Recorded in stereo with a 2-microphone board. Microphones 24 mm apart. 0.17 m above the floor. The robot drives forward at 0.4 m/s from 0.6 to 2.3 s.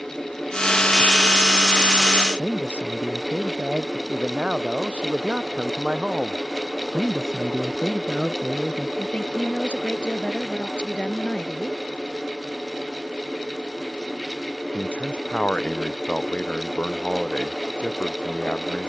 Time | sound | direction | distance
2.4 | a man speaking | 55° right (ahead or behind) | ?
4.1 | a man speaking | 65° right (ahead or behind) | ?
6.9 | a man speaking | 15° left (ahead or behind) | ?
9.0 | a woman speaking | 60° left (ahead or behind) | ?
14.7 | a man speaking | 75° left (ahead or behind) | ?